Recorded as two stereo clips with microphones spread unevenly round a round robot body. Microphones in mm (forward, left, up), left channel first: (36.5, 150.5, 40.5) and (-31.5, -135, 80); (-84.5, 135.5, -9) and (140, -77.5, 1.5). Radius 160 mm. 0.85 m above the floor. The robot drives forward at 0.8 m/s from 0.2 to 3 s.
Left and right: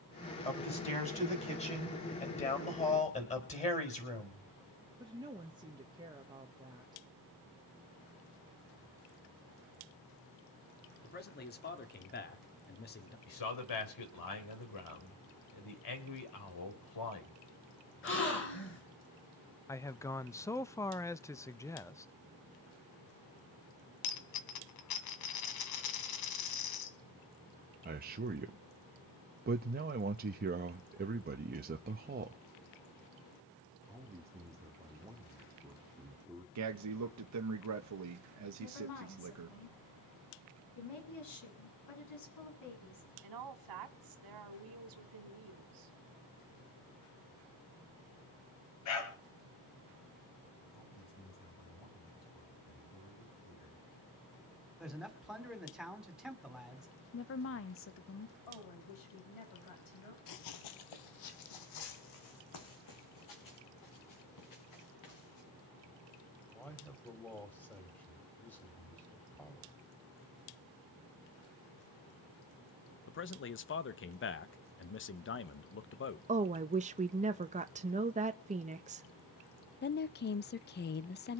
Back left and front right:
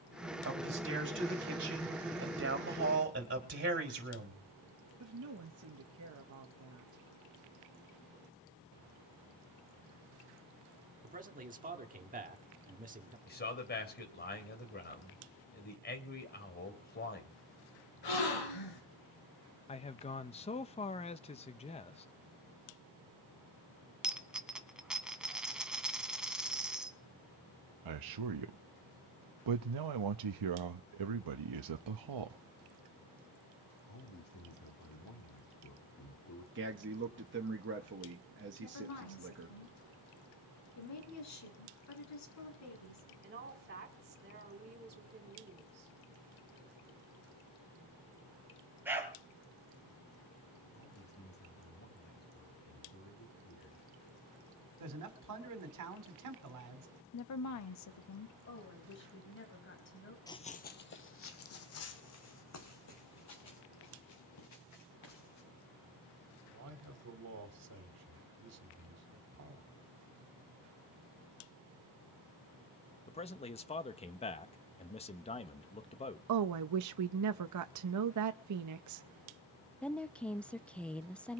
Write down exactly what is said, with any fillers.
Up the stairs to the kitchen, and down the hall and up to Harry's room. But no one seemed to care about that. Presently his father came back, and missing nothing. He saw the basket lying on the ground, and the angry owl flying. I have gone so far as to suggest... I assure you. But now I want to hear how everybody is at the hall. All these things have been wonderful. Gagsby looked at them regretfully as he Never sipped mind, his liquor. It may be a shoe, but it is full of babies. In all facts, there are wheels within wheels. There's enough plunder in the town to tempt the lads. Never mind, said the woman. Oh, I wish we'd never got to know them. Why has the law sanctioned misuse of power? But presently his father came back, and missing Diamond looked about. Oh, I wish we'd never got to know that phoenix. Then there came Sir Kay, the senator.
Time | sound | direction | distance
0.5 | a man speaking | 5° left | 6.5 m
5.0 | a woman speaking | 25° right | 1.1 m
11.0 | a man speaking | 20° left | 1.8 m
13.3 | a man speaking | 80° left | 4.5 m
18.0 | a gasp | 125° left | 6.5 m
19.7 | a man speaking | 115° left | 0.6 m
24.0 | a dropped coin | 45° left | 1.7 m
27.9 | a man speaking | 40° right | 0.8 m
33.9 | a man speaking | 175° left | 2 m
36.5 | a man speaking | 90° right | 1.2 m
38.6 | a woman speaking | 100° left | 7.5 m
43.2 | a woman speaking | 105° right | 3 m
48.9 | a dog barking | 40° left | 3.5 m
50.7 | a man speaking | 80° left | 6 m
54.8 | a man speaking | 15° right | 2.5 m
57.1 | a woman speaking | 110° left | 0.9 m
58.5 | a woman speaking | 85° left | 4.5 m
60.3 | running footsteps | 60° left | 1.1 m
66.5 | a man speaking | 5° right | 3 m
73.1 | a man speaking | 75° left | 0.9 m
76.3 | a woman speaking | 35° right | 0.7 m
79.8 | a woman speaking | 55° left | 0.6 m